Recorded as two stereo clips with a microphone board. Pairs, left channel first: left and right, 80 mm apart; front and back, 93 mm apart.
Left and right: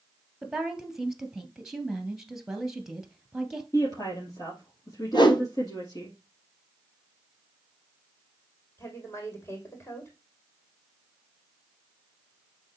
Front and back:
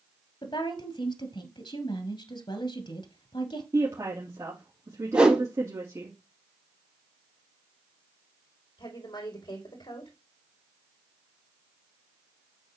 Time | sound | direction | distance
0.4 | a woman speaking | 10° right | 2 m
3.7 | a woman speaking | 125° left | 3 m
5.1 | a whoosh | 100° left | 3 m
8.8 | a woman speaking | 30° left | 5 m